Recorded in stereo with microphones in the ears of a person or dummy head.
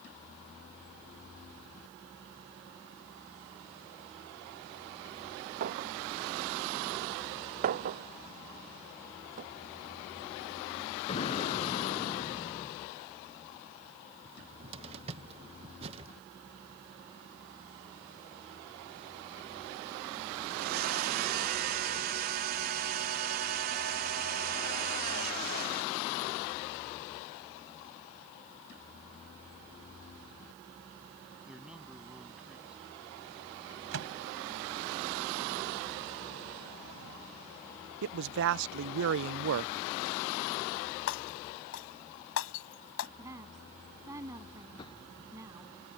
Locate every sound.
5.6 s a clink: 45° right (ahead or behind)
11.1 s an explosion: 40° left (ahead or behind)
14.2 s a cupboard door: 35° right (ahead or behind)
20.5 s a blender: 50° right (ahead or behind)
31.5 s a man speaking: 10° right (ahead or behind)
33.9 s a microwave: 85° right
38.0 s a man speaking: 70° right (ahead or behind)
41.1 s breaking glass: 75° left (ahead or behind)
43.2 s a woman speaking: 20° right (ahead or behind)
44.8 s an explosion: 25° left (ahead or behind)